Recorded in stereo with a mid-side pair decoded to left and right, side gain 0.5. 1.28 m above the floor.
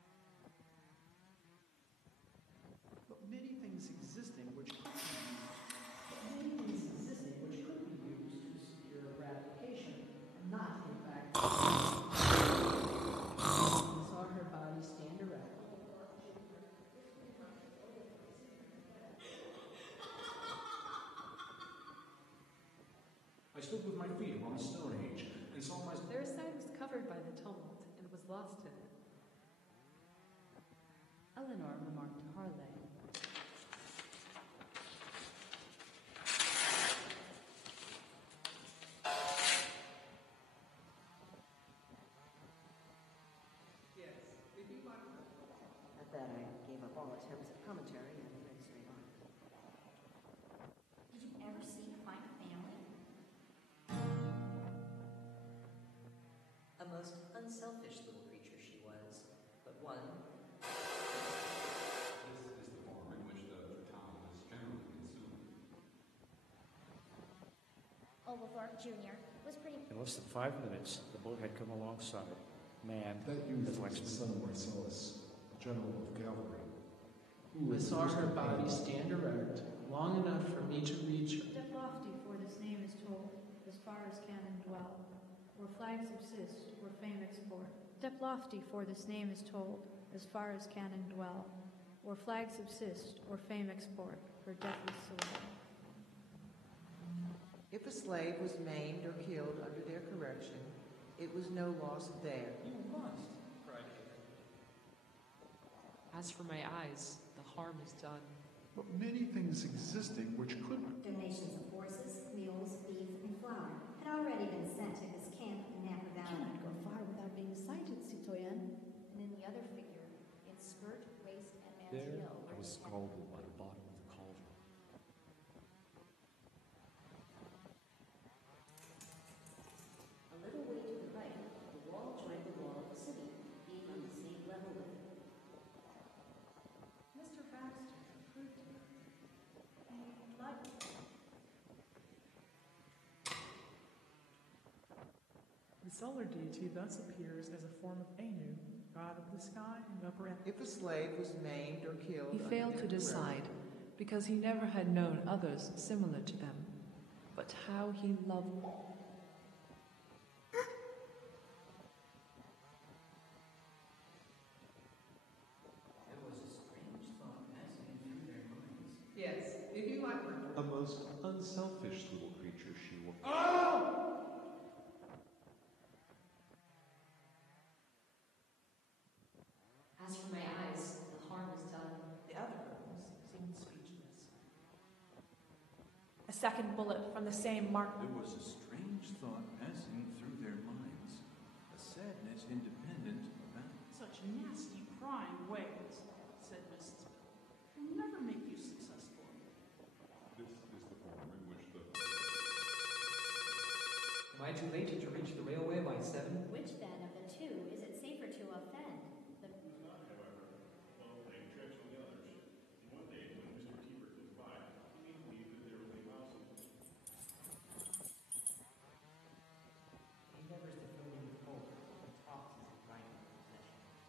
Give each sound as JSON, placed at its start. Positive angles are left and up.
{"t": 3.1, "sound": "a man speaking", "azimuth_deg": -55, "distance_m": 1.0}
{"t": 4.7, "sound": "a camera shutter", "azimuth_deg": -15, "distance_m": 2.5}
{"t": 6.1, "sound": "a man speaking", "azimuth_deg": -45, "distance_m": 2.0}
{"t": 11.3, "sound": "snoring", "azimuth_deg": -20, "distance_m": 0.6}
{"t": 13.9, "sound": "a woman speaking", "azimuth_deg": 30, "distance_m": 1.1}
{"t": 15.6, "sound": "a woman speaking", "azimuth_deg": -45, "distance_m": 3.0}
{"t": 19.2, "sound": "laughter", "azimuth_deg": -35, "distance_m": 3.0}
{"t": 23.5, "sound": "a man speaking", "azimuth_deg": -20, "distance_m": 2.0}
{"t": 26.1, "sound": "a woman speaking", "azimuth_deg": -15, "distance_m": 1.1}
{"t": 31.4, "sound": "a woman speaking", "azimuth_deg": -35, "distance_m": 1.2}
{"t": 33.1, "sound": "tearing paper", "azimuth_deg": 55, "distance_m": 0.7}
{"t": 39.0, "sound": "a snare drum", "azimuth_deg": 35, "distance_m": 2.0}
{"t": 44.0, "sound": "a woman speaking", "azimuth_deg": -25, "distance_m": 2.0}
{"t": 46.0, "sound": "a man speaking", "azimuth_deg": 20, "distance_m": 1.4}
{"t": 51.1, "sound": "a woman speaking", "azimuth_deg": -70, "distance_m": 1.4}
{"t": 53.9, "sound": "a guitar", "azimuth_deg": -65, "distance_m": 1.7}
{"t": 56.8, "sound": "a man speaking", "azimuth_deg": 25, "distance_m": 2.0}
{"t": 60.6, "sound": "a hair dryer", "azimuth_deg": 30, "distance_m": 1.8}
{"t": 62.2, "sound": "a man speaking", "azimuth_deg": -45, "distance_m": 3.5}
{"t": 68.3, "sound": "a woman speaking", "azimuth_deg": 20, "distance_m": 0.7}
{"t": 69.9, "sound": "a man speaking", "azimuth_deg": -30, "distance_m": 0.6}
{"t": 73.2, "sound": "a man speaking", "azimuth_deg": -40, "distance_m": 1.6}
{"t": 77.7, "sound": "a woman speaking", "azimuth_deg": -55, "distance_m": 1.3}
{"t": 81.5, "sound": "a woman speaking", "azimuth_deg": 5, "distance_m": 1.6}
{"t": 88.0, "sound": "a woman speaking", "azimuth_deg": 20, "distance_m": 0.6}
{"t": 94.6, "sound": "a squeak", "azimuth_deg": -20, "distance_m": 0.5}
{"t": 97.7, "sound": "a woman speaking", "azimuth_deg": -35, "distance_m": 1.0}
{"t": 102.6, "sound": "a man speaking", "azimuth_deg": 0, "distance_m": 1.7}
{"t": 106.1, "sound": "a woman speaking", "azimuth_deg": -30, "distance_m": 0.6}
{"t": 108.8, "sound": "a man speaking", "azimuth_deg": -70, "distance_m": 0.7}
{"t": 111.0, "sound": "a woman speaking", "azimuth_deg": 70, "distance_m": 1.3}
{"t": 116.2, "sound": "a woman speaking", "azimuth_deg": 50, "distance_m": 1.2}
{"t": 119.1, "sound": "a woman speaking", "azimuth_deg": 65, "distance_m": 1.1}
{"t": 121.9, "sound": "a man speaking", "azimuth_deg": -35, "distance_m": 0.6}
{"t": 128.7, "sound": "typing on a keyboard", "azimuth_deg": -20, "distance_m": 2.0}
{"t": 130.3, "sound": "a woman speaking", "azimuth_deg": -50, "distance_m": 3.0}
{"t": 137.1, "sound": "a woman speaking", "azimuth_deg": -5, "distance_m": 2.5}
{"t": 140.6, "sound": "tape being pulled", "azimuth_deg": -10, "distance_m": 1.9}
{"t": 145.8, "sound": "a woman speaking", "azimuth_deg": -35, "distance_m": 0.9}
{"t": 150.4, "sound": "a woman speaking", "azimuth_deg": -30, "distance_m": 1.1}
{"t": 152.3, "sound": "a woman speaking", "azimuth_deg": -65, "distance_m": 0.5}
{"t": 158.6, "sound": "a pop", "azimuth_deg": -60, "distance_m": 2.5}
{"t": 160.5, "sound": "a gasp", "azimuth_deg": 60, "distance_m": 0.5}
{"t": 166.1, "sound": "a man speaking", "azimuth_deg": -20, "distance_m": 2.5}
{"t": 169.2, "sound": "a woman speaking", "azimuth_deg": -60, "distance_m": 2.0}
{"t": 170.6, "sound": "a man speaking", "azimuth_deg": -70, "distance_m": 0.5}
{"t": 173.2, "sound": "a scream", "azimuth_deg": 10, "distance_m": 1.6}
{"t": 180.0, "sound": "a woman speaking", "azimuth_deg": -60, "distance_m": 3.0}
{"t": 182.3, "sound": "a woman speaking", "azimuth_deg": -40, "distance_m": 1.8}
{"t": 186.3, "sound": "a woman speaking", "azimuth_deg": -45, "distance_m": 0.7}
{"t": 188.0, "sound": "a man speaking", "azimuth_deg": 45, "distance_m": 0.9}
{"t": 193.9, "sound": "a woman speaking", "azimuth_deg": -35, "distance_m": 1.4}
{"t": 200.3, "sound": "a man speaking", "azimuth_deg": -20, "distance_m": 1.0}
{"t": 201.9, "sound": "a ringtone", "azimuth_deg": 50, "distance_m": 0.5}
{"t": 204.3, "sound": "a man speaking", "azimuth_deg": -60, "distance_m": 1.7}
{"t": 206.5, "sound": "a woman speaking", "azimuth_deg": 40, "distance_m": 1.6}
{"t": 209.6, "sound": "a man speaking", "azimuth_deg": -65, "distance_m": 2.5}
{"t": 216.6, "sound": "keys jangling", "azimuth_deg": -5, "distance_m": 1.1}
{"t": 220.3, "sound": "a man speaking", "azimuth_deg": 50, "distance_m": 1.7}